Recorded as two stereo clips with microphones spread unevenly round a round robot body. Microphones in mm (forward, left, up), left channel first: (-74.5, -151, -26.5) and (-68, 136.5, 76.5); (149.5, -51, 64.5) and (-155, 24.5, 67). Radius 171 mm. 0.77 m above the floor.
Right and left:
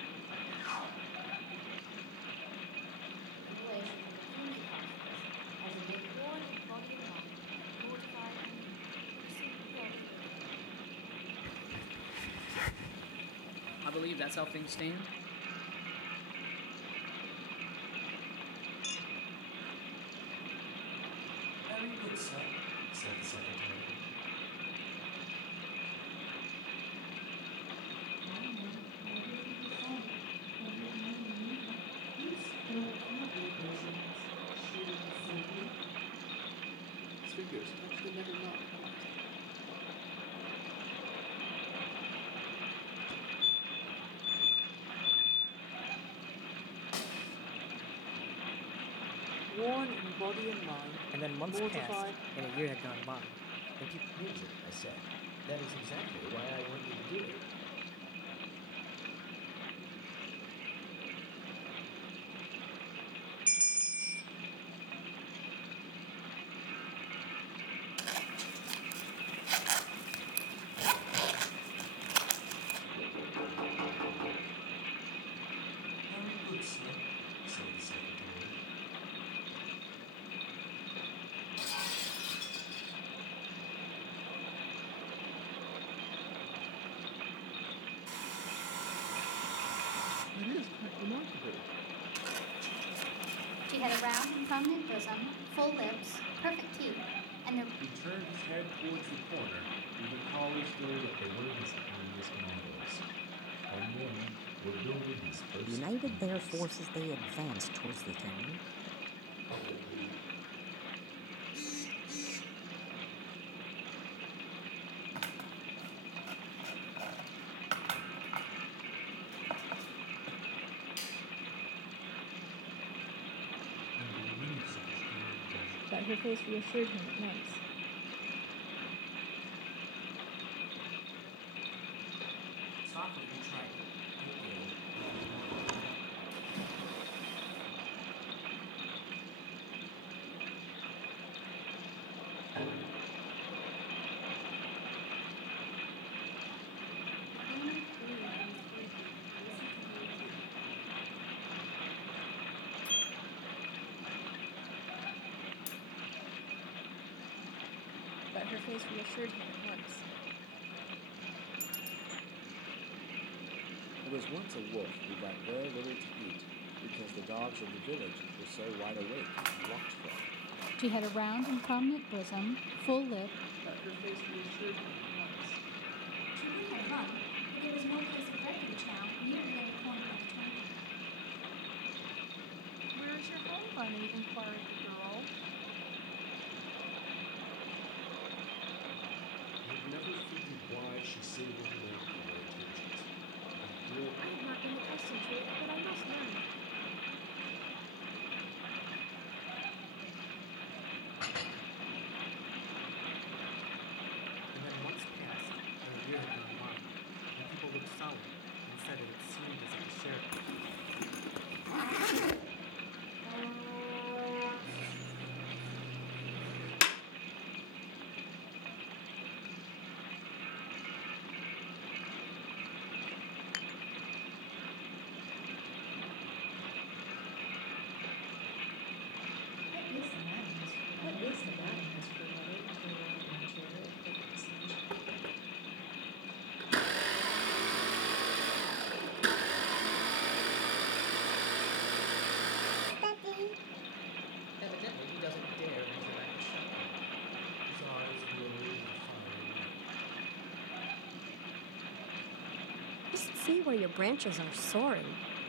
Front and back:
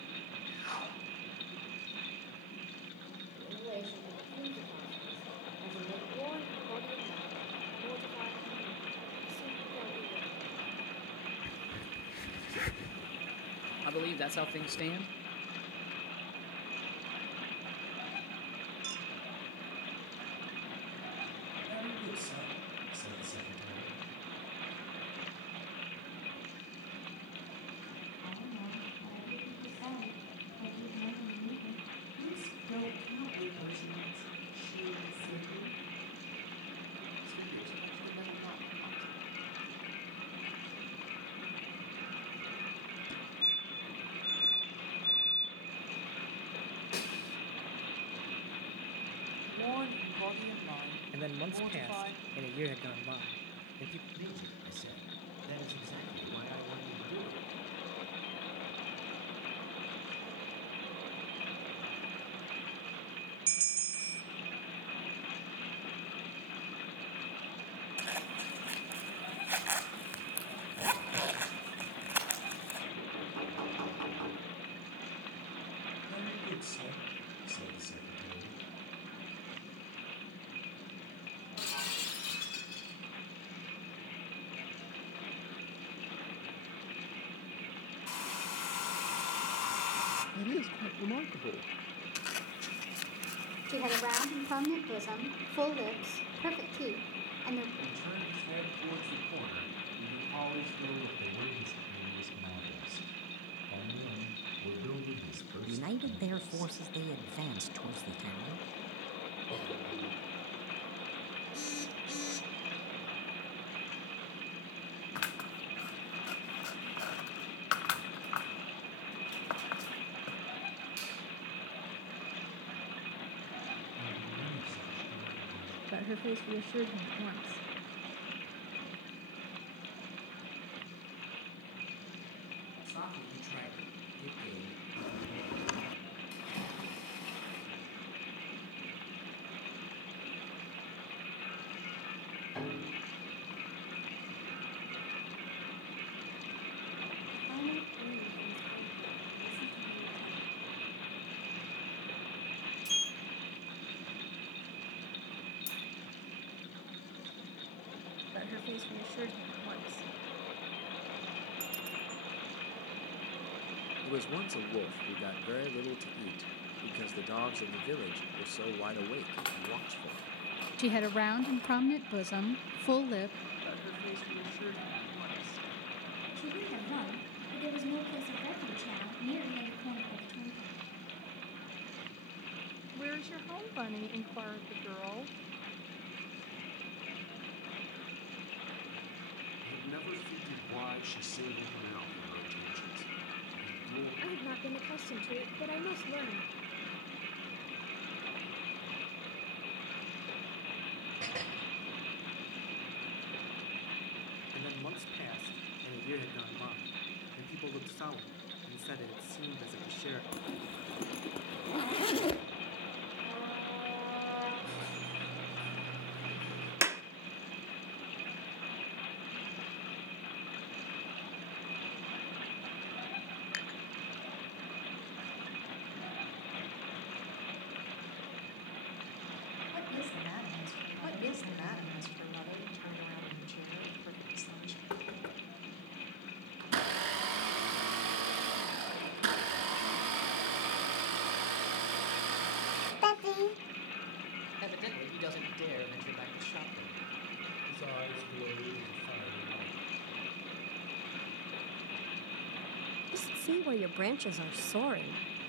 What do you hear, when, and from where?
0.5 s a whoosh: 90° right, 7 m
3.4 s a woman speaking: 95° left, 3.5 m
6.1 s a woman speaking: 95° right, 3 m
11.4 s a crack: 75° right, 1.4 m
13.8 s a man speaking: 70° right, 1.3 m
18.8 s a clink: 160° right, 1.9 m
21.7 s a man speaking: 100° left, 7.5 m
28.2 s a woman speaking: 15° left, 6.5 m
32.2 s a woman speaking: 15° right, 9.5 m
37.2 s a woman speaking: 155° left, 2.5 m
43.1 s a fire alarm: 75° right, 2.5 m
46.9 s a snare drum: 75° right, 2.5 m
49.5 s a woman speaking: 175° left, 2 m
51.1 s a man speaking: 155° right, 0.8 m
54.1 s a man speaking: 160° right, 3.5 m
63.5 s a bell: 165° right, 1.2 m
68.0 s a zipper: 80° left, 3 m
73.0 s knocking: 120° left, 5 m
76.1 s a man speaking: 75° right, 5.5 m
81.6 s breaking glass: 60° right, 7 m
88.1 s a hair dryer: 30° left, 2.0 m
90.3 s a man speaking: 30° left, 0.5 m
92.2 s a zipper: 35° left, 1.8 m
93.7 s a woman speaking: 85° left, 2.5 m
97.8 s a man speaking: 140° left, 2 m
101.2 s a man speaking: 130° left, 3 m
105.7 s a man speaking: straight behind, 0.8 m
109.5 s a cough: 60° left, 3 m
111.5 s a phone buzzing: 50° right, 1.8 m
115.2 s scissors: 30° left, 1.0 m
121.0 s a finger snap: 155° right, 4.5 m
124.0 s a man speaking: 145° left, 9.5 m
125.9 s a woman speaking: 165° left, 1.0 m
132.8 s a man speaking: 50° left, 6.5 m
135.0 s a bell: 30° left, 2.0 m
136.3 s a splash: 30° right, 8 m
142.6 s a piano: 75° left, 5 m
147.3 s a woman speaking: 35° right, 1.9 m
152.8 s a sliding door: 105° right, 1.1 m
155.7 s cutlery clinking: 55° right, 3 m
158.3 s a woman speaking: 140° right, 1.4 m
161.6 s a bicycle bell: 150° left, 8.5 m
164.1 s a man speaking: straight ahead, 0.8 m
169.4 s scissors: 60° left, 1.1 m
170.8 s a woman speaking: 60° right, 0.6 m
173.6 s a woman speaking: 25° left, 2 m
176.4 s a woman speaking: 85° right, 7 m
182.9 s a woman speaking: 80° left, 1.3 m
189.6 s a man speaking: 35° right, 3 m
194.2 s a woman speaking: 30° left, 0.8 m
201.2 s dishes clattering: 125° right, 2.5 m
204.6 s a man speaking: 60° right, 2 m
210.3 s a zipper: 85° right, 2 m
213.2 s a trumpet: 5° left, 9.5 m
214.6 s a squeak: 30° left, 7 m
216.8 s a clap: 110° right, 1.1 m
223.5 s dishes clattering: 70° right, 1.1 m
229.7 s a woman speaking: 15° left, 5.5 m
231.0 s a woman speaking: 25° right, 3.5 m
234.9 s knocking: 30° left, 2.5 m
236.6 s a blender: 135° left, 4 m
243.0 s a child speaking: 10° left, 0.5 m
244.6 s a man speaking: 35° right, 3.5 m
247.7 s a man speaking: 40° left, 4.5 m
253.1 s a woman speaking: 135° left, 0.6 m